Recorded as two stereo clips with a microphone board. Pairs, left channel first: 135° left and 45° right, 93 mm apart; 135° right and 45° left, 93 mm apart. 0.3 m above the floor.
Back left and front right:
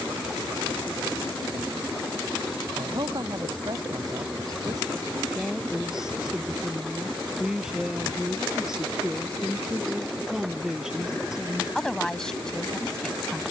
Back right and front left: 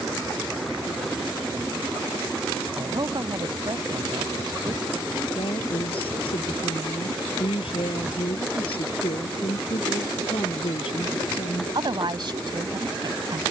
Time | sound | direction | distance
2.8 | a man speaking | straight ahead | ?
5.3 | a woman speaking | 130° right | ?
11.8 | a woman speaking | 55° left | ?